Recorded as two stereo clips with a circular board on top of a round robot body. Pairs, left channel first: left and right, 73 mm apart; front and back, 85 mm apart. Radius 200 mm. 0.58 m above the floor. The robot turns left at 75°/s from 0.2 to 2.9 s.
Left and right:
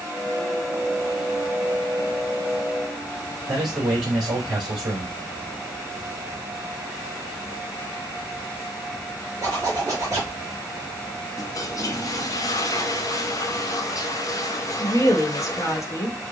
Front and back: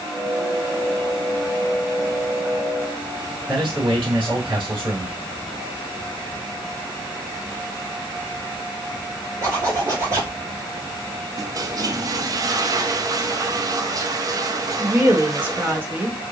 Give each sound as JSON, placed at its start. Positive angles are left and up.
{"t": 3.5, "sound": "a man speaking", "azimuth_deg": -165, "distance_m": 3.0}
{"t": 9.4, "sound": "a zipper", "azimuth_deg": -130, "distance_m": 2.0}
{"t": 11.4, "sound": "a toilet flushing", "azimuth_deg": 130, "distance_m": 0.5}
{"t": 14.8, "sound": "a woman speaking", "azimuth_deg": 115, "distance_m": 1.2}